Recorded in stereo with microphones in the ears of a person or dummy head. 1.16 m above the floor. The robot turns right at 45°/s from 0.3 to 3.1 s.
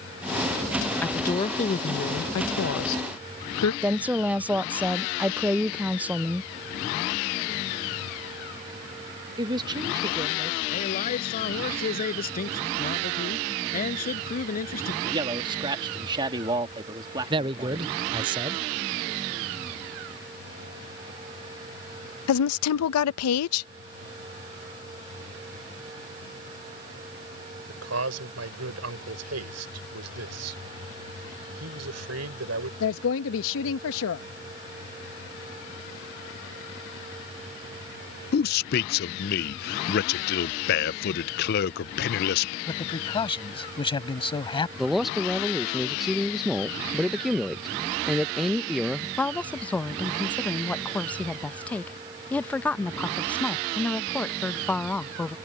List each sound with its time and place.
1.0 s a woman speaking: 5° left; by 3.7 s 100° left
3.8 s a woman speaking: 10° right (ahead or behind)
9.4 s a woman speaking: 30° right (ahead or behind)
10.7 s a man speaking: 40° left (ahead or behind)
15.0 s a man speaking: 30° right (ahead or behind)
17.3 s a man speaking: 25° right (ahead or behind)
22.3 s a woman speaking: 85° left
27.7 s a man speaking: 85° right
32.8 s a woman speaking: 70° left (ahead or behind)
38.3 s a man speaking: 45° left (ahead or behind)
42.7 s a man speaking: 20° left (ahead or behind)
44.8 s a man speaking: 5° right (ahead or behind)
49.2 s a woman speaking: 5° left (ahead or behind)